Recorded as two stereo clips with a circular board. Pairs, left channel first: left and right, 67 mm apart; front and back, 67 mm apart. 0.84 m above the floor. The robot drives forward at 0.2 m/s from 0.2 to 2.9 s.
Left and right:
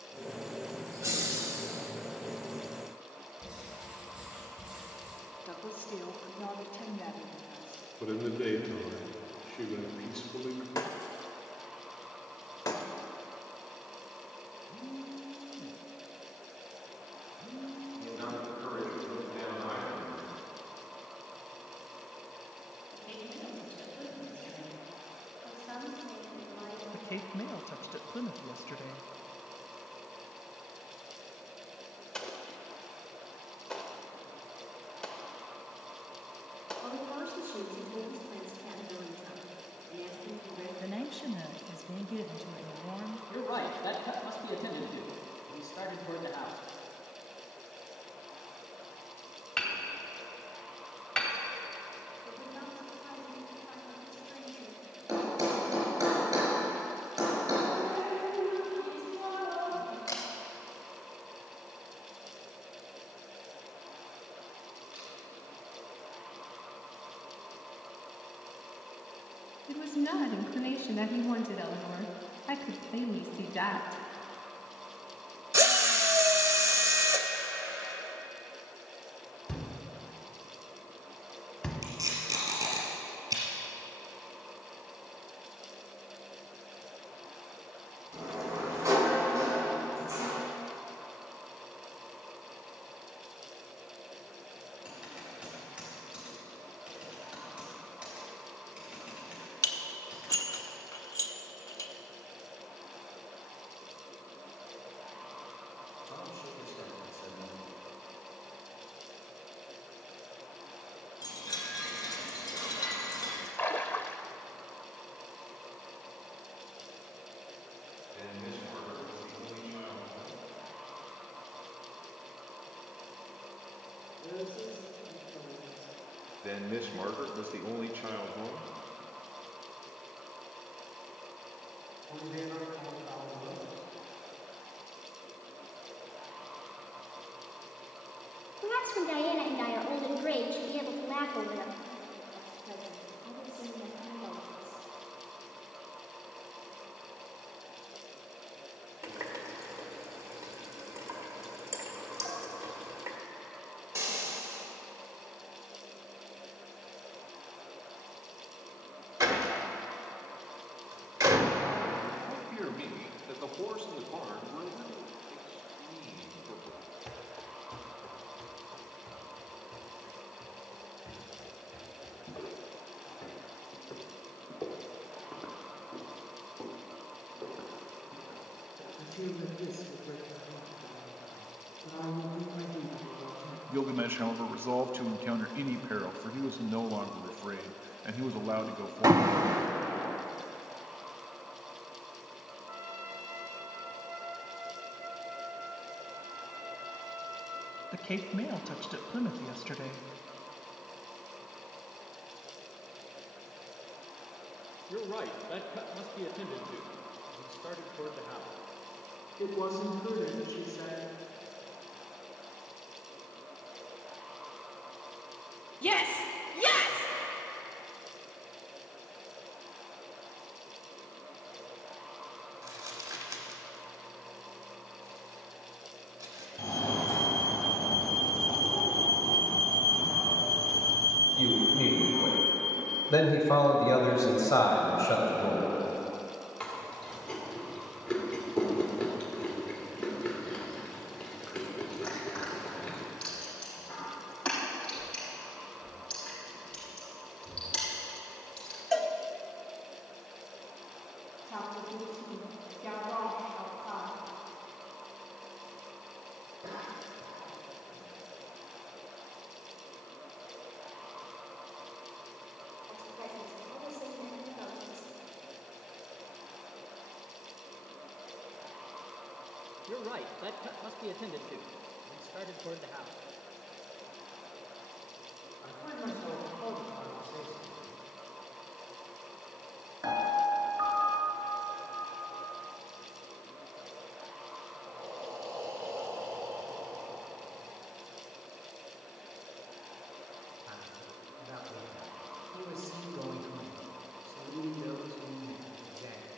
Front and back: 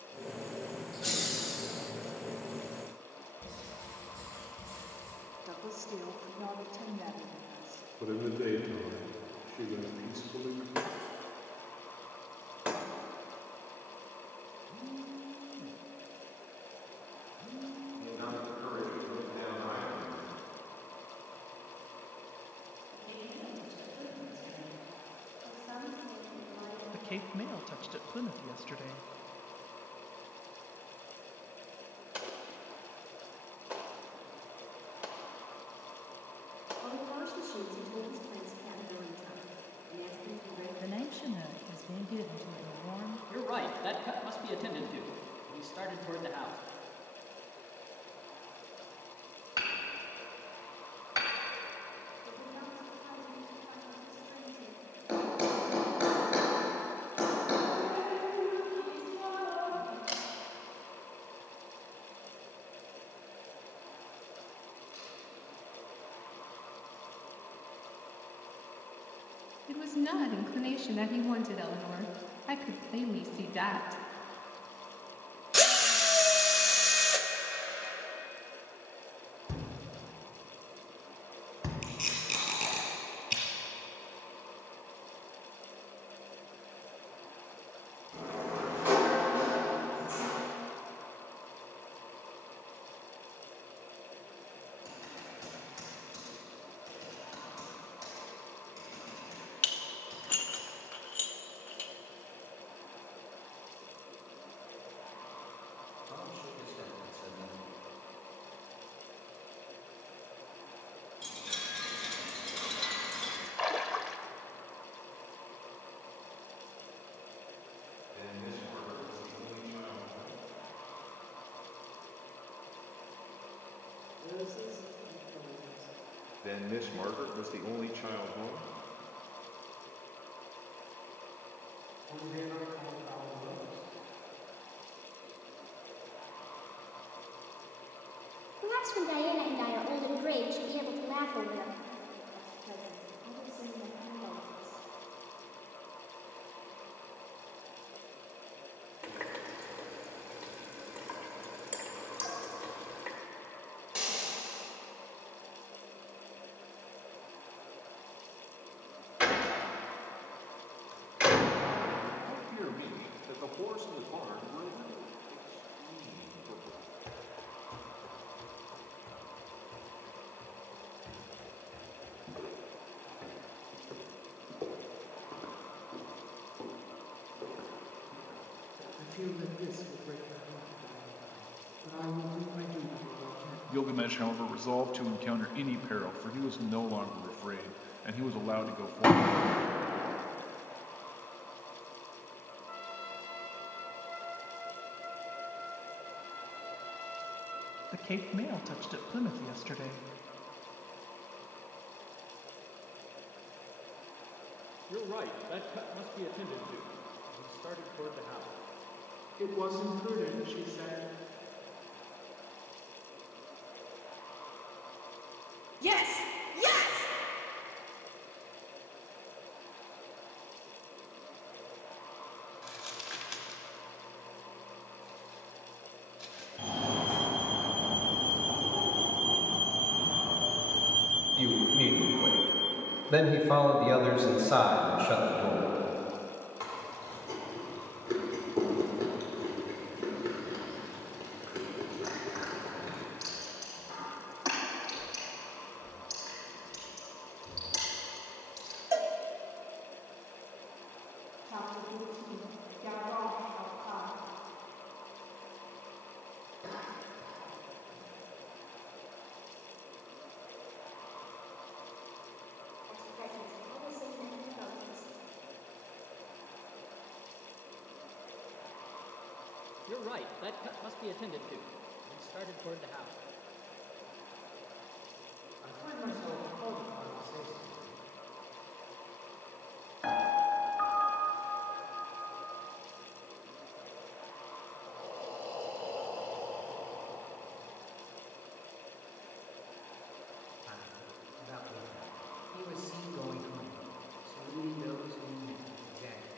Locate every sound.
0.9 s laughter: 80° right, 1.2 m; by 1.9 s 95° right, 1.2 m
3.4 s writing: 160° right, 5.5 m
5.5 s a woman speaking: 145° left, 1.0 m
8.0 s a man speaking: 170° left, 2.5 m
10.8 s breaking glass: 115° left, 1.0 m
14.7 s a phone buzzing: 105° left, 3 m
17.9 s a man speaking: 160° right, 4.5 m
22.9 s a woman speaking: 160° left, 4 m
25.4 s a woman speaking: 170° right, 4 m
26.9 s a woman speaking: 70° left, 0.5 m
32.1 s an explosion: 150° left, 1.1 m
36.8 s a woman speaking: 140° right, 1.9 m
40.8 s a woman speaking: 10° right, 0.6 m
43.3 s a man speaking: 90° left, 1.2 m
49.6 s hammering: 170° left, 2.5 m
52.2 s a woman speaking: 170° left, 2.5 m
55.1 s a thud: 110° right, 5 m
57.7 s dripping: 115° right, 4 m
60.1 s a camera shutter: 120° left, 2.5 m
64.9 s a camera shutter: 145° right, 4.5 m
69.7 s a woman speaking: 80° left, 1.0 m
75.5 s a drill: 90° right, 0.7 m
79.5 s a thud: 165° left, 1.3 m
81.8 s tape being pulled: 95° right, 3 m
88.1 s a sliding door: 120° right, 4.5 m
94.8 s typing on a keyboard: 160° right, 4 m
99.6 s dishes clattering: 65° left, 0.7 m
106.1 s a man speaking: 125° left, 2.5 m
111.2 s a chime: 85° left, 2.5 m
113.6 s a splash: 105° left, 0.6 m
118.1 s a man speaking: 150° right, 4 m
124.2 s a woman speaking: 150° left, 2.0 m
126.4 s a man speaking: 140° right, 0.7 m
132.1 s a man speaking: 145° right, 4 m
138.6 s a woman speaking: 155° left, 1.7 m
142.3 s a woman speaking: 140° right, 1.3 m
149.0 s a running tap: 120° right, 1.4 m
153.9 s frying: 110° right, 1.2 m
159.2 s a door slam: 110° right, 1.3 m
162.2 s a man speaking: 160° right, 1.2 m
166.7 s running footsteps: 150° left, 1.1 m; by 172.2 s 115° right, 5.5 m
172.3 s footsteps: 105° left, 3 m; by 178.9 s 125° right, 5 m
179.0 s a woman speaking: 90° left, 2.5 m
183.7 s a man speaking: 60° right, 0.6 m
189.0 s an alarm: 70° right, 0.7 m
192.7 s a trumpet: 85° right, 1.3 m
197.9 s a woman speaking: 40° left, 0.5 m
204.9 s a man speaking: 155° left, 0.9 m
209.4 s a woman speaking: 100° left, 2.5 m
215.8 s a shout: 150° left, 1.1 m
222.6 s crumpling: 95° right, 1.6 m
226.6 s a fire alarm: 120° left, 3.5 m
231.4 s a man speaking: 110° left, 2.0 m
236.6 s chewing: 165° left, 2.5 m
242.0 s crushing: 165° left, 4.5 m
248.9 s a cowbell: 175° left, 0.9 m
251.5 s a woman speaking: straight behind, 1.7 m
256.6 s a cough: 110° right, 3 m
262.9 s a woman speaking: 125° right, 3.5 m
269.9 s a man speaking: 110° right, 0.6 m
275.6 s a man speaking: 140° left, 2.5 m
280.0 s a piano: 85° right, 2 m
284.9 s breathing: 125° right, 0.9 m
290.7 s a man speaking: 110° right, 1.9 m